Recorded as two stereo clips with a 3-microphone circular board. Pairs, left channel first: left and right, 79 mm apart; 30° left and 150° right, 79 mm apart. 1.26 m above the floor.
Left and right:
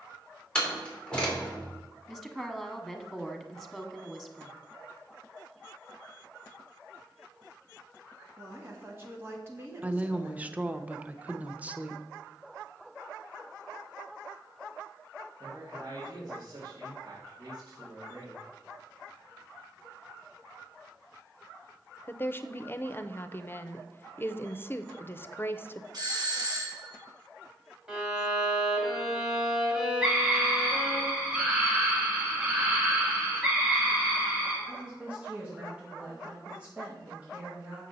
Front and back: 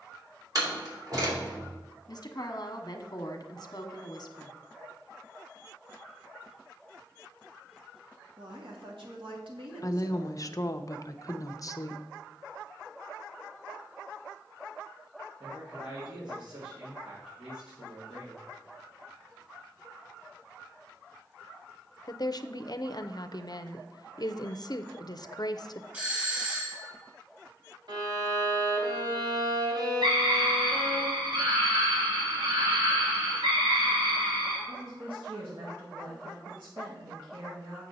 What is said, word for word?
Mister Carlyle bent forward and spoke in a whisper. Why, I thought you would like to meet him. I lay on my straw, but I could not sleep. Ever had ideas of such impact whisked through her brain? That there should be any unhappy men is in sooth a disgrace to... One's best years of after life have been spent in care and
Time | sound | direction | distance
0.6 | a door slam | 170° left | 2.5 m
2.1 | a woman speaking | straight ahead | 1.0 m
8.4 | a woman speaking | 150° right | 2 m
9.8 | a woman speaking | 20° right | 0.6 m
15.4 | a man speaking | 135° right | 2 m
22.1 | a woman speaking | 35° left | 0.5 m
25.9 | a doorbell | 80° right | 1.8 m
27.9 | a violin | 170° right | 2 m
30.0 | a scream | 170° right | 1.0 m
34.7 | a woman speaking | 160° right | 1.7 m